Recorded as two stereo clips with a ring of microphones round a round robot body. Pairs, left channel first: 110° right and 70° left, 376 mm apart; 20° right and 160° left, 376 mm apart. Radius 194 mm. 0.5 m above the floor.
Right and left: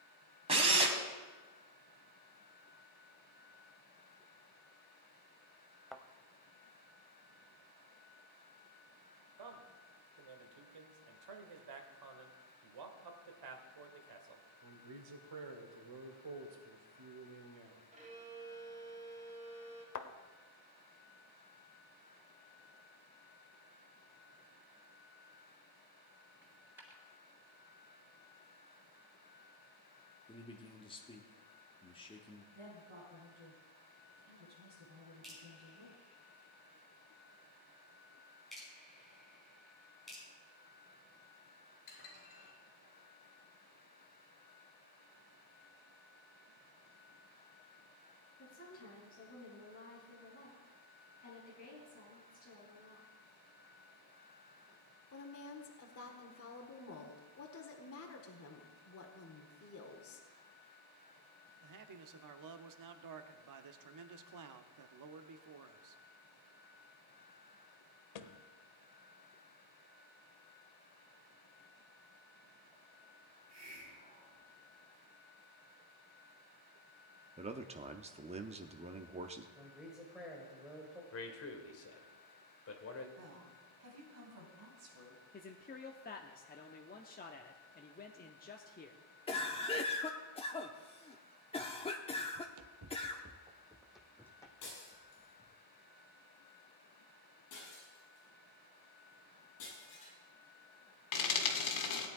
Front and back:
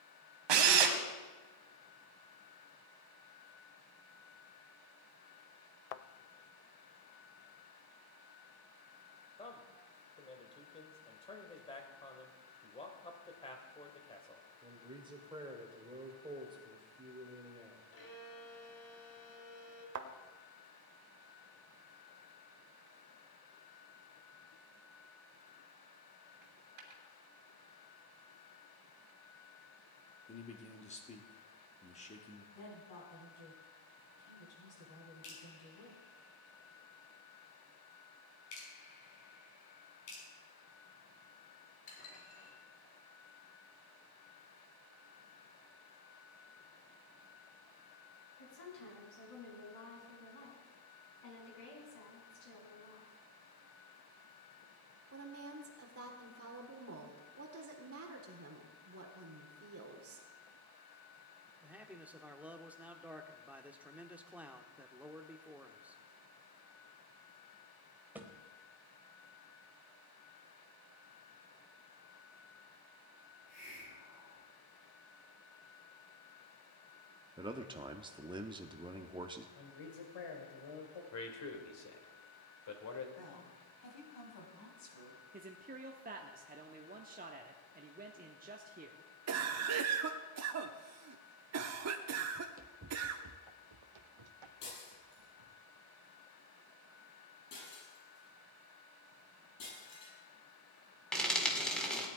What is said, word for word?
Come, commanded Toothpins, and turning his back upon them, he walked up the path toward the castle. One reads a prayer that the Lord holds for a few remaining hours. Then he began to speak and was shaking. Then thought Andrew, which must have already begun to work. But sometimes a woman relies on her life, and in the greatest sad, still alive. When a man's of that infallible mold, what does it matter to him what one feels? The happiness of our love was now darkened by this tremendous cloud that lowered before us. At other times, the limbs of the running horses. One reads a prayer at the road. Very true, he said. But what are they? Well, have you come from Oxford? His imperial fatness had only one shot at it, and he went in just here.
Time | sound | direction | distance
0.5 | a drill | 140° left | 1.8 m
5.9 | a thud | 25° right | 0.6 m
9.4 | a man speaking | 50° left | 1.9 m
14.6 | a man speaking | 80° left | 2 m
17.9 | a violin | 5° right | 2.5 m
19.9 | a thud | 160° right | 0.9 m
26.4 | a dropped coin | 155° left | 3 m
30.3 | a man speaking | 60° right | 1.4 m
32.5 | a woman speaking | 5° left | 6 m
35.2 | dripping | 25° right | 6 m
41.9 | dishes clattering | 75° right | 5.5 m
48.4 | a woman speaking | 45° right | 6 m
55.1 | a woman speaking | 155° right | 1.5 m
61.6 | a man speaking | 70° left | 1.0 m
68.2 | a thud | 115° right | 0.9 m
73.3 | a hiss | 20° left | 4.5 m
77.4 | a man speaking | 105° left | 0.7 m
79.5 | a man speaking | 20° right | 2 m
81.1 | a man speaking | 65° right | 2 m
83.2 | a woman speaking | 20° left | 3.5 m
85.3 | a man speaking | 155° right | 0.9 m
89.3 | a cough | straight behind | 0.8 m
92.3 | running footsteps | 80° left | 0.8 m
94.6 | breaking glass | 75° right | 8 m
101.1 | frying | 110° right | 2.0 m